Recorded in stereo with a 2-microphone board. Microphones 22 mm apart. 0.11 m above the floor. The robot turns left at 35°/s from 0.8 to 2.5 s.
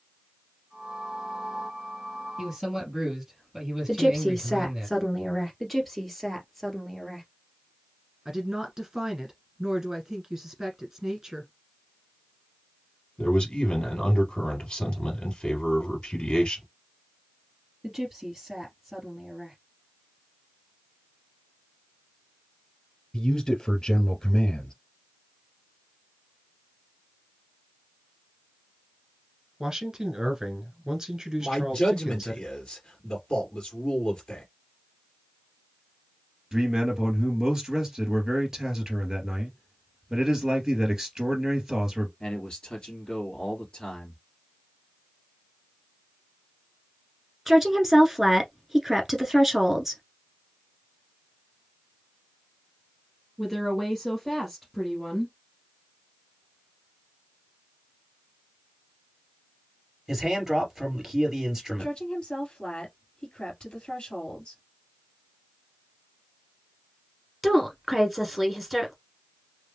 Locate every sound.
2.4 s a man speaking: 15° right (ahead or behind), 2.5 m
3.9 s a woman speaking: 10° left (ahead or behind), 1.6 m
5.6 s a woman speaking: 5° left (ahead or behind), 1.9 m
8.2 s a woman speaking: 20° right (ahead or behind), 1.5 m
13.2 s a man speaking: 55° left (ahead or behind), 2.5 m
17.8 s a woman speaking: 20° right (ahead or behind), 2.5 m
23.1 s a man speaking: 30° left (ahead or behind), 2 m
29.6 s a man speaking: 25° right (ahead or behind), 1.3 m
31.4 s a man speaking: 50° left (ahead or behind), 2.5 m
36.5 s a man speaking: 25° right (ahead or behind), 2.5 m
42.2 s a man speaking: 45° left (ahead or behind), 2.5 m
47.5 s a woman speaking: 10° right (ahead or behind), 1.2 m
53.4 s a woman speaking: centre (ahead or behind), 1.6 m
60.1 s a man speaking: 15° right (ahead or behind), 2.5 m
61.8 s a woman speaking: 50° left (ahead or behind), 2.5 m
67.4 s a woman speaking: centre (ahead or behind), 1.4 m